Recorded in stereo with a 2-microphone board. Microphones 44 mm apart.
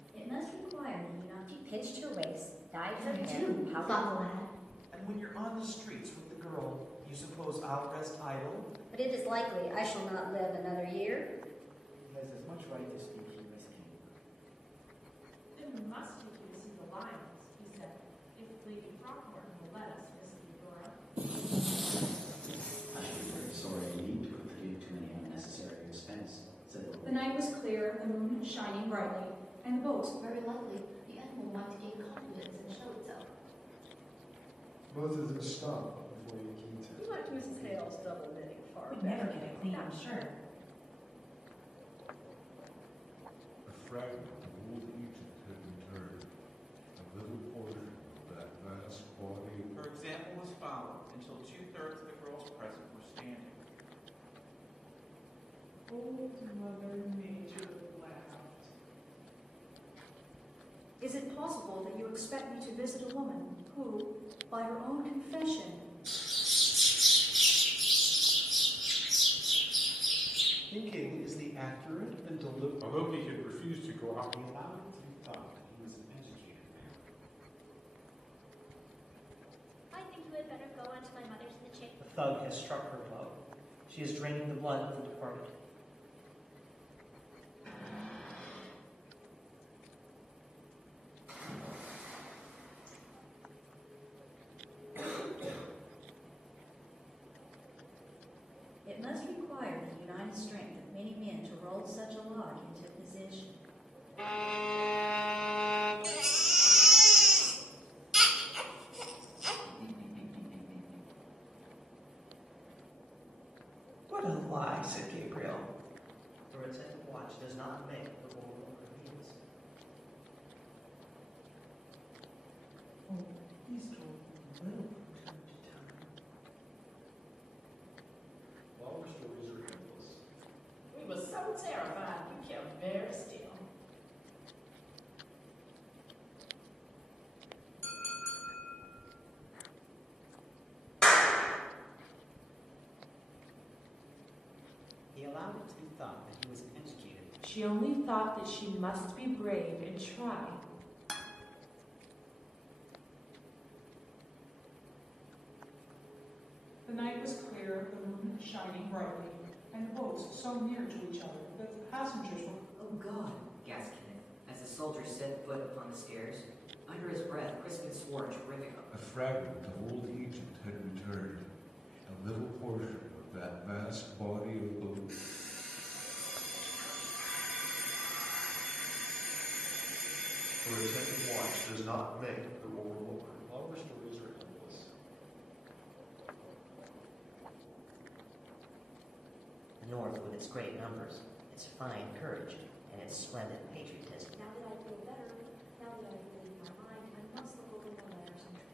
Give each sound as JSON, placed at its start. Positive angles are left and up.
{"t": 0.1, "sound": "a woman speaking", "side_deg": 0, "distance_m": 1.5}
{"t": 1.5, "sound": "a woman speaking", "side_deg": -45, "distance_m": 1.2}
{"t": 3.0, "sound": "a woman speaking", "side_deg": 25, "distance_m": 1.2}
{"t": 4.9, "sound": "a man speaking", "side_deg": 10, "distance_m": 1.6}
{"t": 8.9, "sound": "a woman speaking", "side_deg": 15, "distance_m": 1.1}
{"t": 12.0, "sound": "a man speaking", "side_deg": -50, "distance_m": 1.4}
{"t": 15.6, "sound": "a woman speaking", "side_deg": 30, "distance_m": 2.0}
{"t": 21.2, "sound": "footsteps", "side_deg": -40, "distance_m": 0.6}
{"t": 22.9, "sound": "a man speaking", "side_deg": -25, "distance_m": 2.5}
{"t": 27.1, "sound": "a woman speaking", "side_deg": -20, "distance_m": 3.5}
{"t": 30.2, "sound": "a woman speaking", "side_deg": -25, "distance_m": 2.0}
{"t": 34.9, "sound": "a man speaking", "side_deg": -5, "distance_m": 2.0}
{"t": 37.0, "sound": "a woman speaking", "side_deg": 30, "distance_m": 1.1}
{"t": 38.9, "sound": "a woman speaking", "side_deg": 25, "distance_m": 1.3}
{"t": 43.7, "sound": "a man speaking", "side_deg": 25, "distance_m": 1.0}
{"t": 49.8, "sound": "a woman speaking", "side_deg": 5, "distance_m": 1.2}
{"t": 55.9, "sound": "a woman speaking", "side_deg": -10, "distance_m": 3.0}
{"t": 61.0, "sound": "a woman speaking", "side_deg": -25, "distance_m": 1.1}
{"t": 66.1, "sound": "a bird", "side_deg": 0, "distance_m": 1.1}
{"t": 70.7, "sound": "a man speaking", "side_deg": 0, "distance_m": 1.2}
{"t": 72.8, "sound": "a man speaking", "side_deg": -10, "distance_m": 1.1}
{"t": 74.3, "sound": "a man speaking", "side_deg": -50, "distance_m": 2.0}
{"t": 79.9, "sound": "a woman speaking", "side_deg": 10, "distance_m": 0.9}
{"t": 82.0, "sound": "a man speaking", "side_deg": -30, "distance_m": 1.2}
{"t": 87.7, "sound": "a cupboard door", "side_deg": 25, "distance_m": 1.8}
{"t": 91.3, "sound": "a splash", "side_deg": -45, "distance_m": 2.5}
{"t": 95.0, "sound": "a cough", "side_deg": -50, "distance_m": 2.0}
{"t": 98.9, "sound": "a woman speaking", "side_deg": -20, "distance_m": 0.9}
{"t": 104.2, "sound": "a violin", "side_deg": 25, "distance_m": 0.5}
{"t": 106.0, "sound": "a baby crying", "side_deg": -10, "distance_m": 0.7}
{"t": 109.7, "sound": "laughter", "side_deg": 10, "distance_m": 1.6}
{"t": 114.1, "sound": "a woman speaking", "side_deg": -35, "distance_m": 1.2}
{"t": 116.5, "sound": "a man speaking", "side_deg": 15, "distance_m": 1.4}
{"t": 123.1, "sound": "a woman speaking", "side_deg": 30, "distance_m": 1.3}
{"t": 128.8, "sound": "a man speaking", "side_deg": -35, "distance_m": 1.2}
{"t": 130.9, "sound": "a woman speaking", "side_deg": 30, "distance_m": 1.5}
{"t": 137.8, "sound": "a clink", "side_deg": 70, "distance_m": 2.5}
{"t": 141.0, "sound": "a clap", "side_deg": 20, "distance_m": 1.2}
{"t": 145.2, "sound": "a man speaking", "side_deg": -5, "distance_m": 1.0}
{"t": 147.4, "sound": "a woman speaking", "side_deg": 25, "distance_m": 0.9}
{"t": 151.1, "sound": "a guitar", "side_deg": 10, "distance_m": 0.8}
{"t": 156.9, "sound": "a woman speaking", "side_deg": 35, "distance_m": 2.0}
{"t": 162.8, "sound": "a man speaking", "side_deg": -20, "distance_m": 3.0}
{"t": 168.9, "sound": "a man speaking", "side_deg": 15, "distance_m": 1.3}
{"t": 175.1, "sound": "an alarm clock", "side_deg": 15, "distance_m": 2.5}
{"t": 180.7, "sound": "a man speaking", "side_deg": -20, "distance_m": 1.4}
{"t": 183.5, "sound": "a man speaking", "side_deg": -35, "distance_m": 1.1}
{"t": 189.8, "sound": "a man speaking", "side_deg": -30, "distance_m": 1.0}
{"t": 194.3, "sound": "a woman speaking", "side_deg": -20, "distance_m": 1.6}